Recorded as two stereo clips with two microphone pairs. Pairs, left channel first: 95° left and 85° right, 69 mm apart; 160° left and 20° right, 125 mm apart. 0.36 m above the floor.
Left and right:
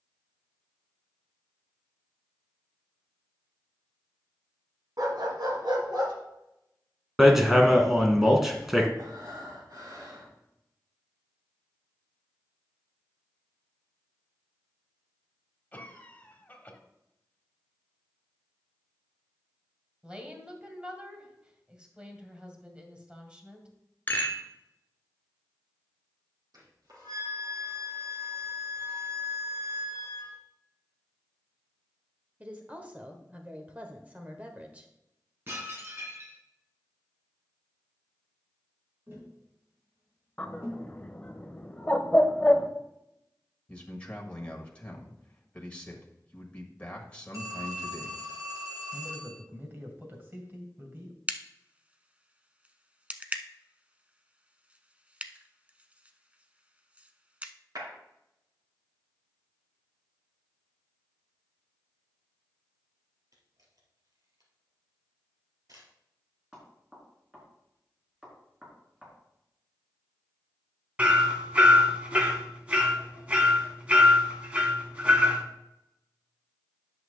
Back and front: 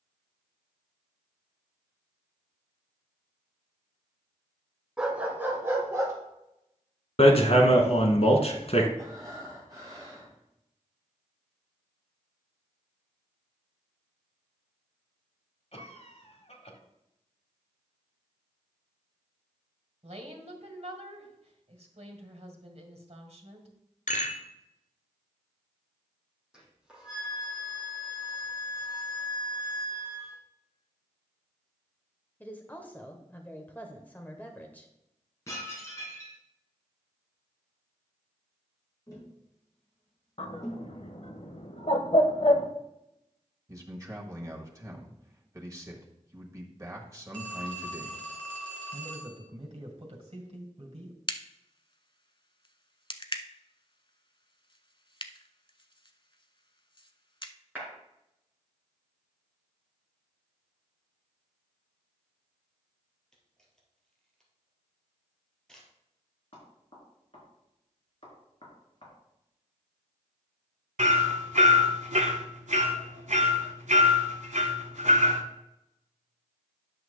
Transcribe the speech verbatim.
Sledgehammer on mulch tech. Lane Lupin, mother? Exclaimed her husband in astonishment. It is also a very pleasant summer beverage. He's been traveling out of town, but he said he would be back sometime today. Members of the Committee of Public Safety will be...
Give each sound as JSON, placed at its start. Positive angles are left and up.
{"t": 5.0, "sound": "a dog barking", "azimuth_deg": -105, "distance_m": 1.6}
{"t": 7.2, "sound": "hammering", "azimuth_deg": -170, "distance_m": 1.2}
{"t": 9.0, "sound": "breathing", "azimuth_deg": -80, "distance_m": 4.5}
{"t": 15.7, "sound": "a cough", "azimuth_deg": 160, "distance_m": 1.6}
{"t": 20.0, "sound": "a woman speaking", "azimuth_deg": -10, "distance_m": 1.8}
{"t": 24.1, "sound": "a rattle", "azimuth_deg": 160, "distance_m": 1.7}
{"t": 26.5, "sound": "a flute", "azimuth_deg": -105, "distance_m": 4.0}
{"t": 32.4, "sound": "a woman speaking", "azimuth_deg": -135, "distance_m": 0.9}
{"t": 35.5, "sound": "dishes clattering", "azimuth_deg": -135, "distance_m": 3.0}
{"t": 39.1, "sound": "tapping", "azimuth_deg": -140, "distance_m": 5.0}
{"t": 40.4, "sound": "a bird", "azimuth_deg": 165, "distance_m": 0.7}
{"t": 43.7, "sound": "a man speaking", "azimuth_deg": 30, "distance_m": 1.3}
{"t": 47.3, "sound": "a phone ringing", "azimuth_deg": -120, "distance_m": 3.0}
{"t": 48.9, "sound": "a man speaking", "azimuth_deg": -35, "distance_m": 2.5}
{"t": 51.3, "sound": "a crack", "azimuth_deg": -155, "distance_m": 0.6}
{"t": 57.8, "sound": "a clap", "azimuth_deg": -95, "distance_m": 4.0}
{"t": 63.3, "sound": "a camera shutter", "azimuth_deg": -115, "distance_m": 2.5}
{"t": 66.5, "sound": "knocking", "azimuth_deg": -160, "distance_m": 4.0}
{"t": 71.0, "sound": "hammering", "azimuth_deg": -15, "distance_m": 1.4}